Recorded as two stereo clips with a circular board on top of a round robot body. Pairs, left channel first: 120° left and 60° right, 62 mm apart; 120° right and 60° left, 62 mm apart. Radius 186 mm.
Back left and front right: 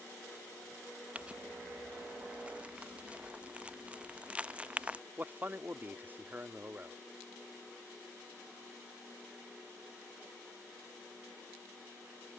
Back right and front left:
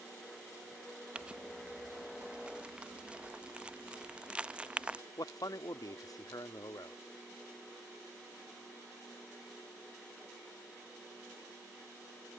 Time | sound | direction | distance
1.1 | crumpling | 5° right | ?
5.2 | a man speaking | 120° right | ?